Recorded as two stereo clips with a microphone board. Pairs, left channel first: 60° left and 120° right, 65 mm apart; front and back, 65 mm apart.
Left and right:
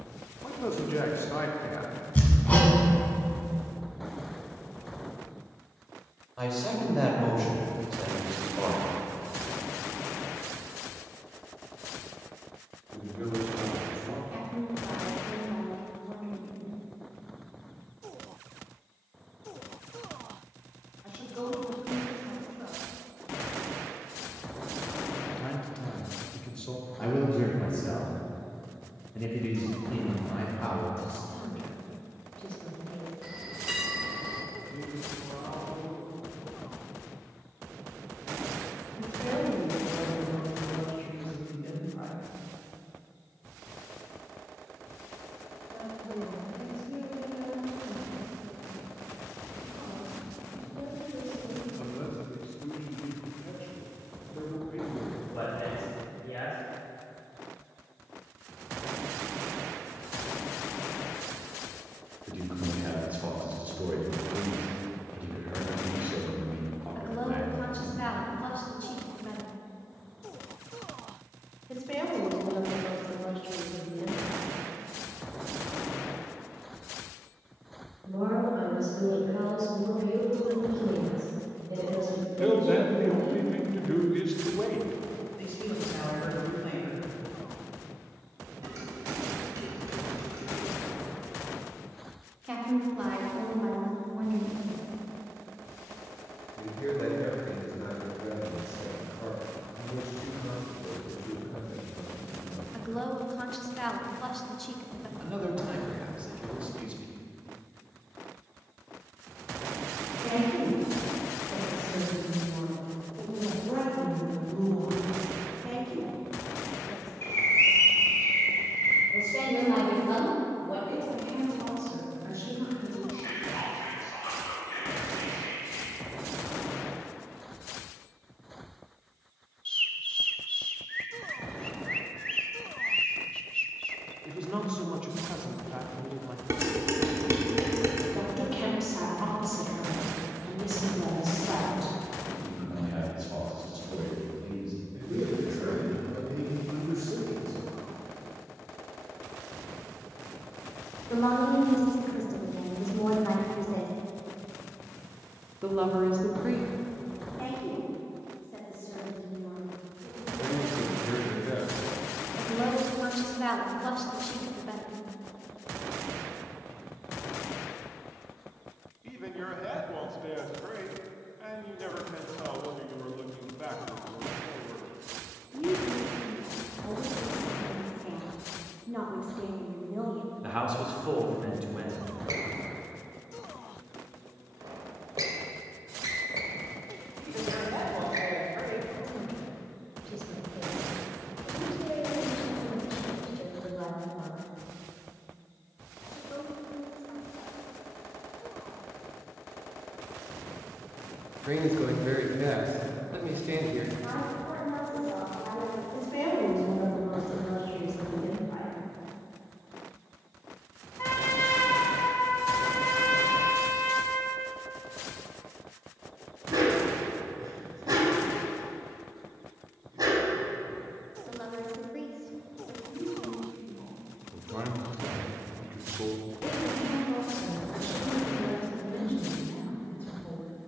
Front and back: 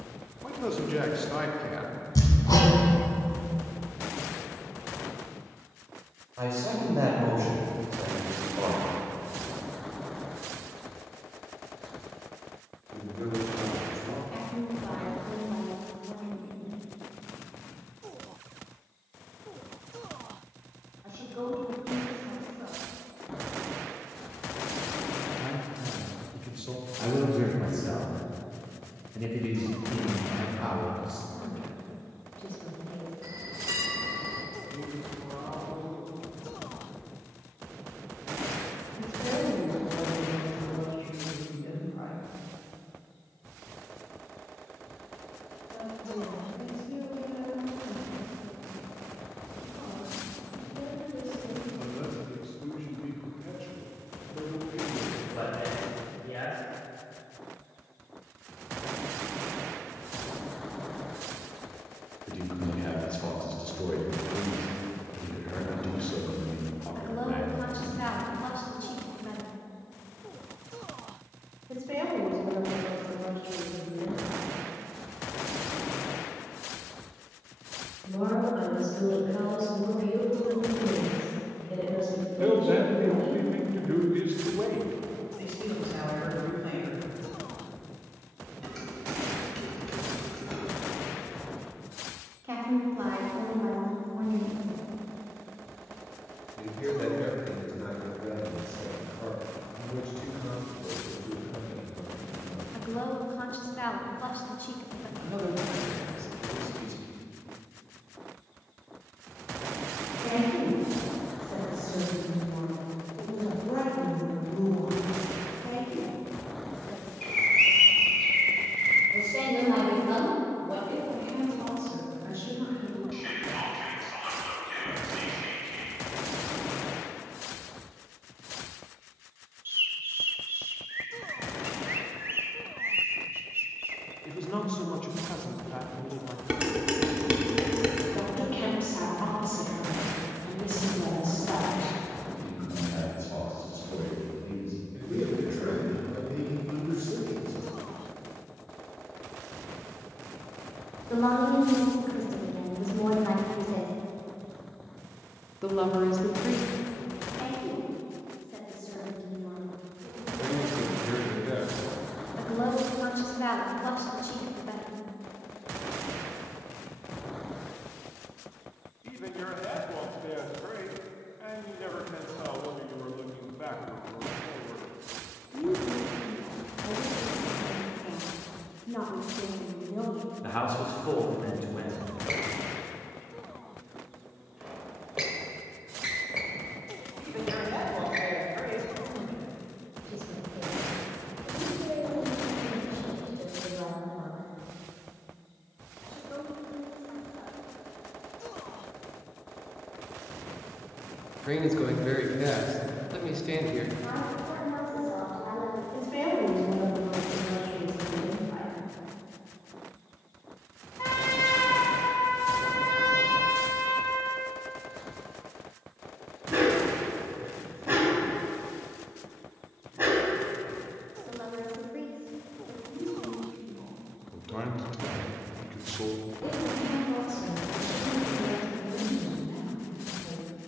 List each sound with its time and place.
0.4 s a man speaking: 80° left, 0.9 m
2.1 s hammering: 5° right, 1.3 m
6.4 s a man speaking: 150° left, 2 m
12.9 s a man speaking: 175° right, 1.2 m
14.3 s a woman speaking: 70° right, 1.6 m
21.0 s a woman speaking: straight behind, 1.0 m
25.2 s a man speaking: 125° left, 0.9 m
27.0 s a man speaking: 115° left, 1.0 m
31.3 s a woman speaking: 10° left, 1.3 m
33.2 s a bell: 160° left, 1.0 m
34.5 s a man speaking: 100° left, 2 m
39.0 s a woman speaking: straight ahead, 2 m
45.7 s a woman speaking: 70° right, 1.6 m
51.8 s a man speaking: 85° left, 0.9 m
55.3 s a man speaking: 35° left, 2 m
62.3 s a man speaking: 65° right, 1.3 m
67.0 s a woman speaking: 25° left, 1.0 m
71.7 s a woman speaking: 145° left, 1.6 m
78.0 s a woman speaking: 95° right, 2.5 m
82.4 s a man speaking: 140° left, 1.0 m
85.3 s a man speaking: 120° left, 2.5 m
88.6 s dishes clattering: 85° right, 2 m
92.4 s a woman speaking: 175° left, 1.4 m
96.6 s a man speaking: 75° left, 2 m
102.7 s a woman speaking: 25° right, 0.7 m
105.2 s a man speaking: 175° left, 1.1 m
110.2 s a woman speaking: 25° right, 2 m
115.6 s a woman speaking: 25° right, 1.9 m
117.2 s a bird: 80° left, 1.4 m
119.1 s a woman speaking: 110° left, 1.9 m
120.9 s a woman speaking: 145° right, 1.8 m
123.1 s whispering: 90° left, 2 m
129.7 s a bird: 135° left, 0.5 m
134.2 s a woman speaking: 60° right, 0.8 m
136.5 s dishes clattering: 115° right, 0.7 m
138.1 s a woman speaking: 40° right, 1.3 m
142.3 s a man speaking: 45° right, 3 m
144.9 s a man speaking: 110° right, 2.0 m
151.1 s a woman speaking: 35° left, 1.3 m
155.6 s a woman speaking: 90° right, 0.8 m
157.4 s a woman speaking: 65° left, 1.3 m
160.4 s a man speaking: 90° left, 0.8 m
162.4 s a woman speaking: 20° right, 0.9 m
169.0 s a man speaking: 35° right, 0.8 m
175.5 s a woman speaking: 70° right, 0.8 m
180.4 s a man speaking: 55° right, 1.2 m
182.3 s a squeak: 105° right, 0.9 m
187.2 s a man speaking: 125° right, 1.8 m
189.0 s a woman speaking: 140° left, 1.7 m
196.0 s a woman speaking: 60° left, 1.5 m
201.4 s a man speaking: 80° right, 0.9 m
204.0 s a woman speaking: 5° right, 2.5 m
205.9 s a woman speaking: 65° left, 2 m
211.0 s a trumpet: 20° left, 1.0 m
216.5 s a dog barking: 120° right, 1.5 m
221.3 s a woman speaking: 150° left, 1.1 m
222.8 s a woman speaking: 85° left, 1.7 m
224.3 s a man speaking: 85° right, 0.8 m
226.4 s a woman speaking: 5° left, 1.8 m